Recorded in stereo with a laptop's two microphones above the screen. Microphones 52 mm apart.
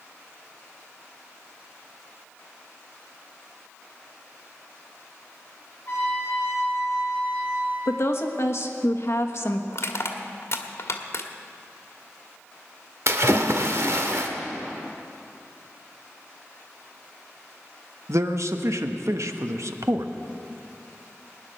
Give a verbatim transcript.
But those of us who have some there are sufficient fish for their support.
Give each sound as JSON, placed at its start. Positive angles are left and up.
{"t": 5.9, "sound": "a trumpet", "side_deg": 45, "distance_m": 5.5}
{"t": 7.9, "sound": "a woman speaking", "side_deg": 55, "distance_m": 1.3}
{"t": 9.7, "sound": "crushing", "side_deg": 60, "distance_m": 1.4}
{"t": 13.1, "sound": "a splash", "side_deg": -60, "distance_m": 1.1}
{"t": 18.1, "sound": "a man speaking", "side_deg": -65, "distance_m": 0.9}